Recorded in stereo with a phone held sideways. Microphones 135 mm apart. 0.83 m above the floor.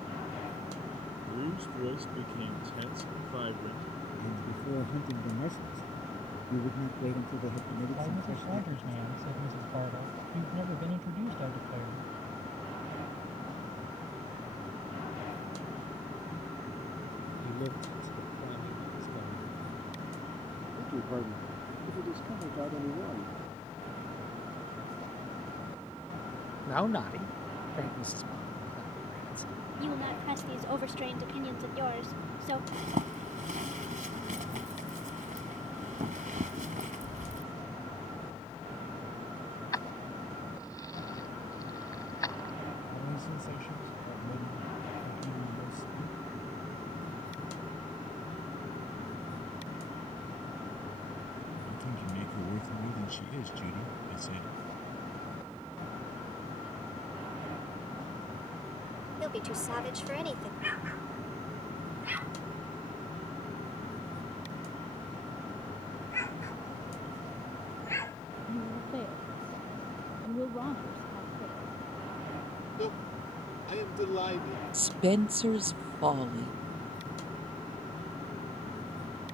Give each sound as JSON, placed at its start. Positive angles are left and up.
{"t": 1.3, "sound": "a man speaking", "side_deg": -45}
{"t": 4.2, "sound": "a man speaking", "side_deg": 70}
{"t": 8.0, "sound": "a man speaking", "side_deg": -60}
{"t": 17.4, "sound": "a man speaking", "side_deg": 65}
{"t": 20.7, "sound": "a man speaking", "side_deg": -10}
{"t": 26.7, "sound": "a man speaking", "side_deg": 10}
{"t": 29.8, "sound": "a woman speaking", "side_deg": -60}
{"t": 32.7, "sound": "a zipper", "side_deg": -70}
{"t": 39.7, "sound": "keys jangling", "side_deg": 25}
{"t": 42.9, "sound": "a man speaking", "side_deg": 80}
{"t": 51.6, "sound": "a man speaking", "side_deg": 70}
{"t": 59.2, "sound": "a woman speaking", "side_deg": -5}
{"t": 60.6, "sound": "an explosion", "side_deg": -15}
{"t": 66.1, "sound": "an explosion", "side_deg": 20}
{"t": 68.5, "sound": "a woman speaking", "side_deg": 10}
{"t": 72.8, "sound": "a man speaking", "side_deg": 60}
{"t": 74.7, "sound": "a woman speaking", "side_deg": -45}